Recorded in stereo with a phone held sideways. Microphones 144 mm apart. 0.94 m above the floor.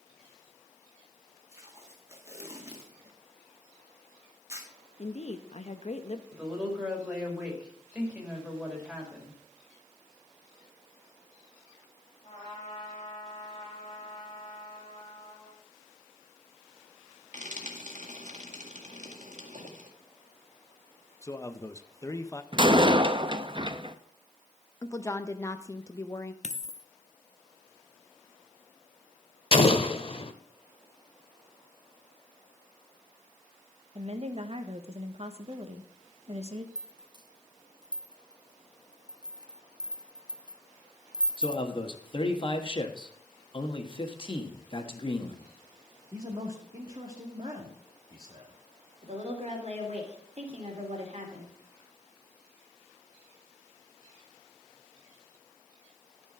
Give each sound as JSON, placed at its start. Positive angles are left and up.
{"t": 1.5, "sound": "tape being pulled", "side_deg": -20, "distance_m": 2.0}
{"t": 5.0, "sound": "a woman speaking", "side_deg": 50, "distance_m": 0.9}
{"t": 6.3, "sound": "a woman speaking", "side_deg": -10, "distance_m": 3.5}
{"t": 12.2, "sound": "a trumpet", "side_deg": 25, "distance_m": 4.5}
{"t": 17.3, "sound": "frying", "side_deg": -65, "distance_m": 1.9}
{"t": 21.2, "sound": "a man speaking", "side_deg": 20, "distance_m": 0.6}
{"t": 22.5, "sound": "a door slam", "side_deg": -35, "distance_m": 0.6}
{"t": 24.8, "sound": "a woman speaking", "side_deg": 20, "distance_m": 0.6}
{"t": 26.4, "sound": "a dropped coin", "side_deg": 55, "distance_m": 0.6}
{"t": 29.5, "sound": "an explosion", "side_deg": 45, "distance_m": 0.8}
{"t": 34.0, "sound": "a woman speaking", "side_deg": -45, "distance_m": 0.9}
{"t": 36.8, "sound": "a rattle", "side_deg": -30, "distance_m": 0.6}
{"t": 41.4, "sound": "a man speaking", "side_deg": 35, "distance_m": 1.3}
{"t": 46.1, "sound": "a man speaking", "side_deg": -35, "distance_m": 1.5}
{"t": 49.0, "sound": "a woman speaking", "side_deg": -50, "distance_m": 3.0}